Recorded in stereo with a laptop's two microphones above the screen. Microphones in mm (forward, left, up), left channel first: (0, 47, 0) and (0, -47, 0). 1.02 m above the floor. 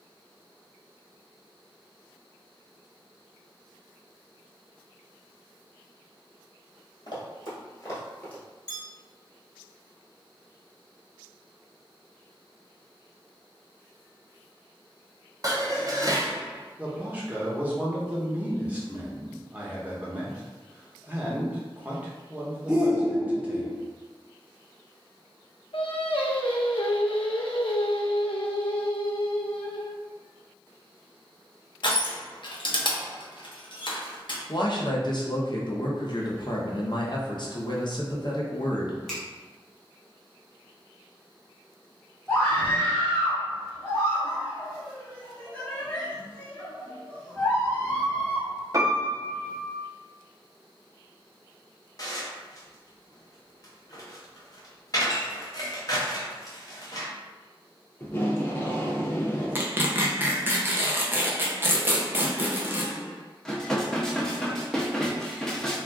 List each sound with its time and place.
7.1 s running footsteps: 50° left (ahead or behind), 1.4 m; by 8.4 s 15° left (ahead or behind), 1.1 m
8.7 s a bell: 25° right (ahead or behind), 0.8 m
15.4 s dishes clattering: 40° right (ahead or behind), 0.6 m
16.8 s a man speaking: 15° right (ahead or behind), 1.0 m
22.7 s a shout: 10° right (ahead or behind), 1.4 m
25.7 s singing: 75° left (ahead or behind), 0.5 m
31.8 s crushing: 60° left (ahead or behind), 0.7 m
34.5 s a man speaking: 55° left (ahead or behind), 0.6 m
39.1 s a finger snap: 5° left (ahead or behind), 0.8 m
42.3 s a scream: 10° left (ahead or behind), 0.8 m
48.7 s a piano: 40° right (ahead or behind), 0.8 m
52.0 s dishes clattering: 40° left (ahead or behind), 0.6 m
58.0 s tape being pulled: 25° left (ahead or behind), 0.6 m
59.5 s tearing paper: 20° right (ahead or behind), 0.6 m
63.5 s dishes clattering: 5° left (ahead or behind), 0.7 m